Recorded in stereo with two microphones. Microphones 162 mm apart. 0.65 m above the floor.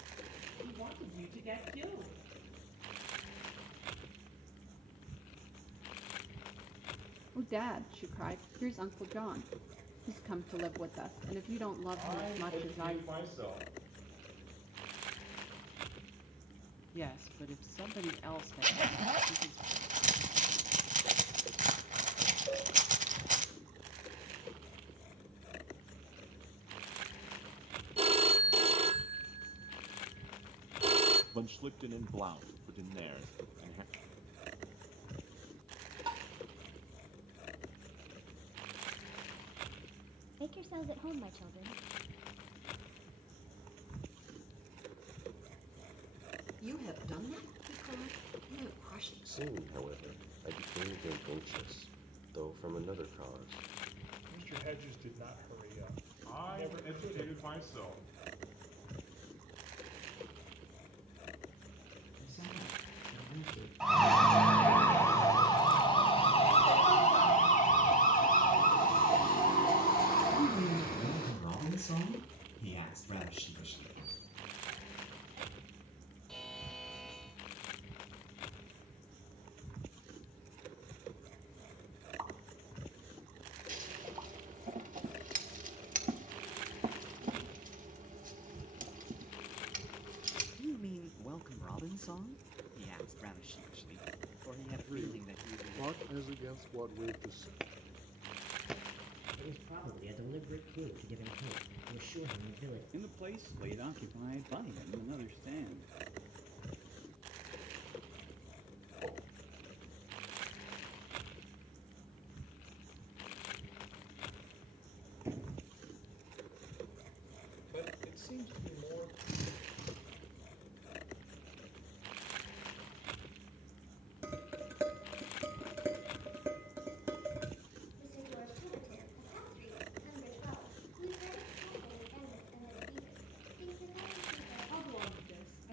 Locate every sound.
0.6 s a woman speaking: 65° right (ahead or behind), 4.5 m
7.3 s a woman speaking: 5° right (ahead or behind), 0.9 m
11.9 s a man speaking: 20° right (ahead or behind), 3.5 m
16.9 s a woman speaking: 15° left (ahead or behind), 1.1 m
18.6 s a zipper: 55° right (ahead or behind), 0.8 m
22.5 s a cowbell: 25° left (ahead or behind), 3 m
28.0 s a phone ringing: 40° right (ahead or behind), 0.5 m
31.3 s a man speaking: 35° right (ahead or behind), 0.6 m
33.9 s a finger snap: 50° right (ahead or behind), 1.3 m
36.1 s tapping: 30° right (ahead or behind), 1.7 m
40.4 s a woman speaking: 30° right (ahead or behind), 0.9 m
46.6 s a woman speaking: 5° right (ahead or behind), 6 m
49.2 s a man speaking: 30° right (ahead or behind), 1.7 m
54.3 s a man speaking: 65° right (ahead or behind), 3 m
56.2 s a man speaking: 15° left (ahead or behind), 7 m
62.2 s a man speaking: 50° left (ahead or behind), 6 m
63.8 s a siren: 5° right (ahead or behind), 5 m; by 71.3 s 80° left, 10.5 m
70.3 s a man speaking: 45° left (ahead or behind), 7 m
74.0 s a squeak: 70° right (ahead or behind), 6 m
76.3 s a buzzer: 5° left (ahead or behind), 2 m
82.2 s a pop: 30° right (ahead or behind), 2 m
83.7 s scissors: 55° right (ahead or behind), 1.7 m
90.6 s a man speaking: 5° left (ahead or behind), 1.1 m
94.9 s a man speaking: 25° right (ahead or behind), 1.3 m
97.6 s a clap: 5° right (ahead or behind), 1.1 m
99.4 s a man speaking: 70° right (ahead or behind), 8 m
102.9 s a man speaking: 55° right (ahead or behind), 0.9 m
109.0 s a whoosh: 40° right (ahead or behind), 2 m
115.2 s a squeak: 15° right (ahead or behind), 0.8 m
117.7 s a man speaking: 65° left (ahead or behind), 2.5 m
119.2 s a drill: 80° left, 6 m
124.2 s dishes clattering: 15° right (ahead or behind), 3 m
128.0 s a woman speaking: 60° left (ahead or behind), 8 m
134.7 s a woman speaking: 65° left (ahead or behind), 5 m